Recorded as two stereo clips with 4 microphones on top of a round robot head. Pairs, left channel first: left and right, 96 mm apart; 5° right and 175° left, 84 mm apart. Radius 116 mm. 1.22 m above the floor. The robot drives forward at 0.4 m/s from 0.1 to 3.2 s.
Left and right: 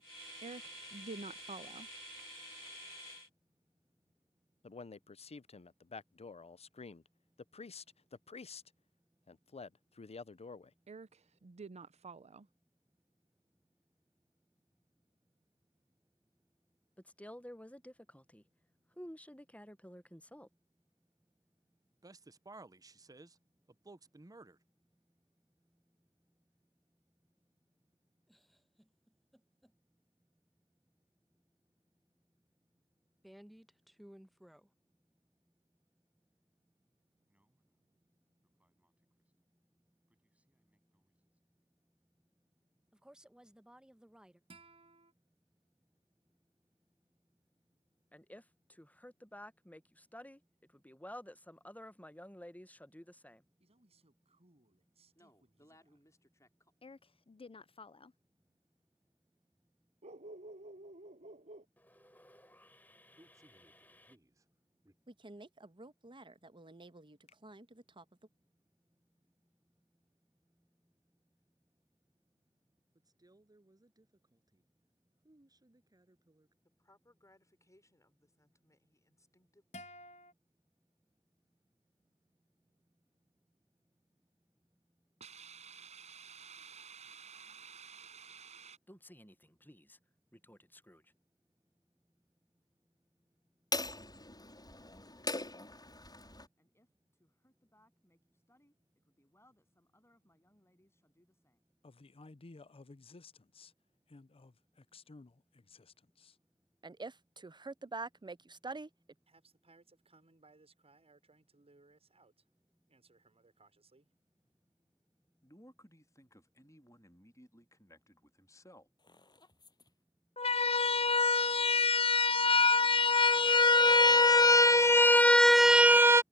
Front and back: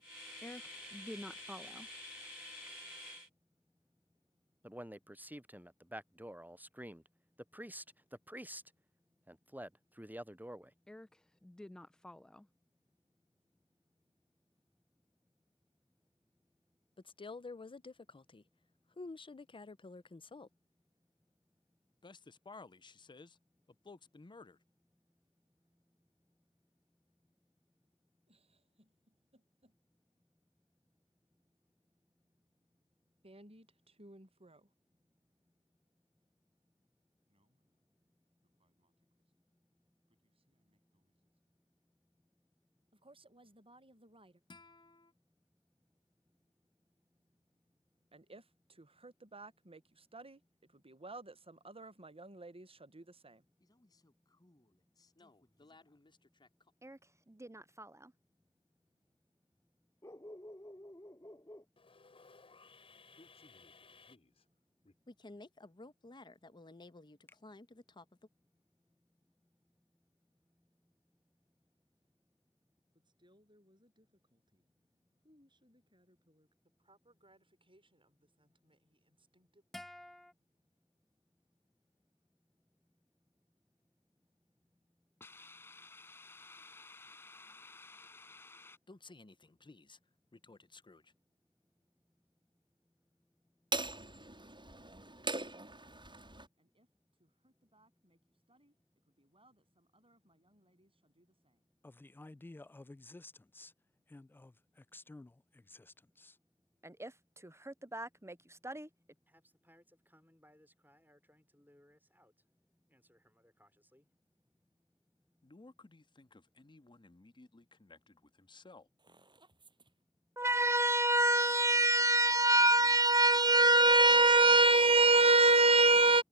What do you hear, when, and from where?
0.4 s a woman speaking: 75° right; by 1.9 s 110° right
4.6 s a man speaking: 100° left
10.9 s a woman speaking: 90° right
17.0 s a woman speaking: 15° left
22.0 s a man speaking: 35° right
28.3 s a giggle: straight behind
33.2 s a woman speaking: straight behind
37.3 s a man speaking: 165° right
42.9 s a woman speaking: 170° right
44.5 s a guitar: 50° right
48.1 s a woman speaking: 165° left
53.6 s a man speaking: 60° right
55.1 s a man speaking: 25° left
56.8 s a woman speaking: 115° left
60.0 s a dog barking: 70° right
61.8 s sawing: 15° left
63.2 s a man speaking: 25° right
65.1 s a woman speaking: 45° right
67.3 s a finger snap: 60° left
73.0 s a woman speaking: 140° right
76.7 s a woman speaking: 150° left
79.7 s a guitar: 80° left
85.2 s a hiss: 75° right
88.9 s a man speaking: 20° left
93.7 s hammering: 140° left
96.6 s a woman speaking: 155° left
101.8 s a man speaking: 65° left
106.8 s a woman speaking: 130° right
109.3 s a man speaking: 115° right
115.4 s a man speaking: 25° left
119.0 s footsteps: 135° left; by 120.0 s 145° left
120.4 s a siren: 115° left; by 126.2 s 150° right